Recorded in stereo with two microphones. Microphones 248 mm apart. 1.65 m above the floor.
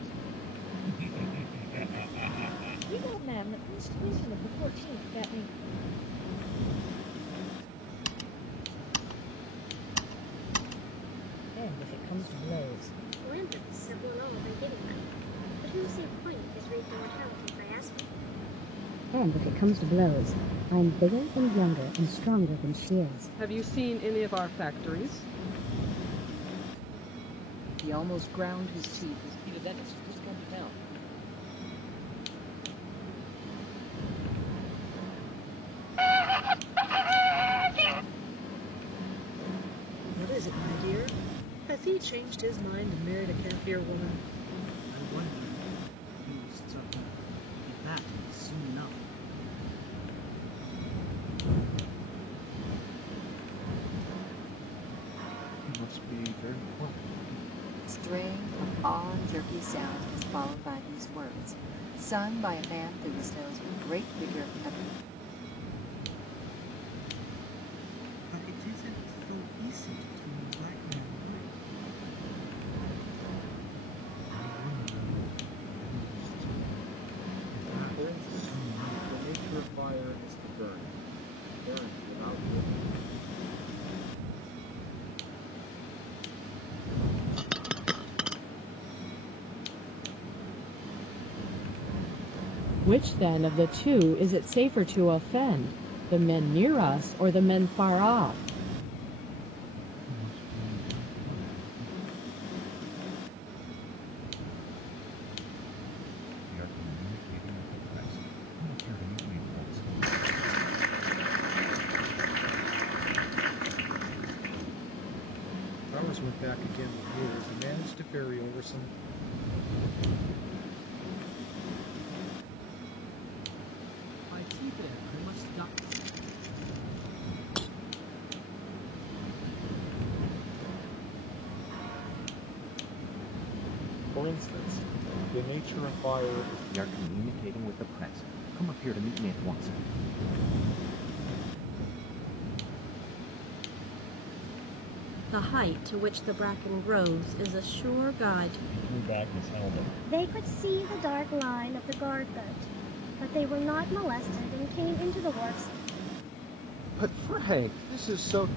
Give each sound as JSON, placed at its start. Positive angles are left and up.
{"t": 0.9, "sound": "laughter", "side_deg": -35}
{"t": 2.9, "sound": "a woman speaking", "side_deg": 30}
{"t": 8.1, "sound": "typing on a keyboard", "side_deg": -80}
{"t": 11.6, "sound": "a woman speaking", "side_deg": 35}
{"t": 13.2, "sound": "a woman speaking", "side_deg": -50}
{"t": 19.1, "sound": "a woman speaking", "side_deg": -40}
{"t": 23.4, "sound": "a woman speaking", "side_deg": 0}
{"t": 27.8, "sound": "a woman speaking", "side_deg": -15}
{"t": 29.4, "sound": "a man speaking", "side_deg": -30}
{"t": 36.0, "sound": "a scream", "side_deg": -10}
{"t": 40.2, "sound": "a woman speaking", "side_deg": -50}
{"t": 44.9, "sound": "a man speaking", "side_deg": -85}
{"t": 55.7, "sound": "a man speaking", "side_deg": 35}
{"t": 57.9, "sound": "a woman speaking", "side_deg": -10}
{"t": 68.3, "sound": "a man speaking", "side_deg": -45}
{"t": 74.3, "sound": "a man speaking", "side_deg": -55}
{"t": 78.0, "sound": "a man speaking", "side_deg": -70}
{"t": 87.4, "sound": "a dropped coin", "side_deg": -5}
{"t": 92.8, "sound": "a woman speaking", "side_deg": -25}
{"t": 100.1, "sound": "a man speaking", "side_deg": -60}
{"t": 106.5, "sound": "a man speaking", "side_deg": -45}
{"t": 110.0, "sound": "a clap", "side_deg": -65}
{"t": 115.9, "sound": "a man speaking", "side_deg": 50}
{"t": 124.3, "sound": "a man speaking", "side_deg": -75}
{"t": 125.8, "sound": "crushing", "side_deg": -60}
{"t": 127.6, "sound": "breaking glass", "side_deg": 5}
{"t": 134.2, "sound": "a man speaking", "side_deg": 20}
{"t": 136.7, "sound": "a man speaking", "side_deg": -5}
{"t": 145.3, "sound": "a woman speaking", "side_deg": -75}
{"t": 148.7, "sound": "a man speaking", "side_deg": 30}
{"t": 150.1, "sound": "a woman speaking", "side_deg": -10}
{"t": 157.0, "sound": "a man speaking", "side_deg": -20}